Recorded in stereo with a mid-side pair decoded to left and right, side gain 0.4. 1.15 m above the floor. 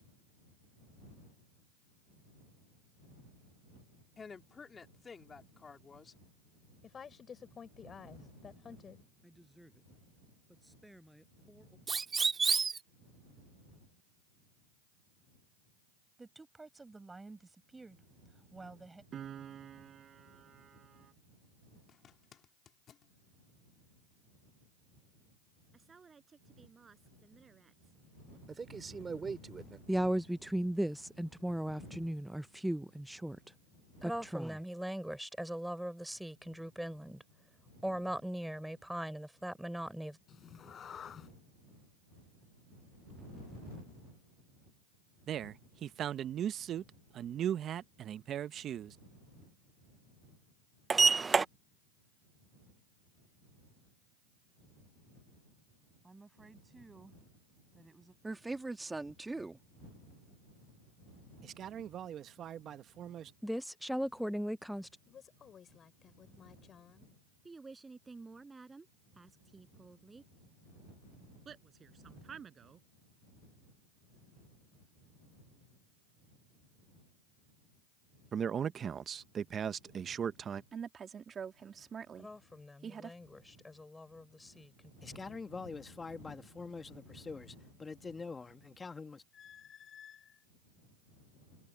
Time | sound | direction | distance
4.2 | a woman speaking | 40° left | ?
6.8 | a woman speaking | 50° left | ?
9.2 | a man speaking | 5° right | ?
11.9 | a siren | 40° right | ?
16.2 | a woman speaking | 25° right | ?
19.1 | a piano | 60° right | ?
21.9 | a zipper | 65° left | ?
25.7 | a woman speaking | 40° right | ?
28.5 | a man speaking | 35° right | ?
29.9 | a woman speaking | 5° right | ?
34.0 | a woman speaking | 5° right | ?
40.3 | a cat meowing | 60° left | ?
45.3 | a man speaking | 65° right | ?
50.9 | a sliding door | 35° right | ?
56.0 | a woman speaking | 25° right | ?
58.2 | a woman speaking | 20° right | ?
61.4 | a man speaking | 65° right | ?
63.4 | a woman speaking | straight ahead | ?
65.1 | a woman speaking | 60° left | ?
67.5 | a woman speaking | 25° right | ?
71.5 | a woman speaking | 50° right | ?
78.3 | a man speaking | 55° right | ?
80.7 | a woman speaking | 50° right | ?
82.2 | a woman speaking | 25° left | ?
85.0 | a man speaking | 35° left | ?
89.3 | a squeak | 60° left | ?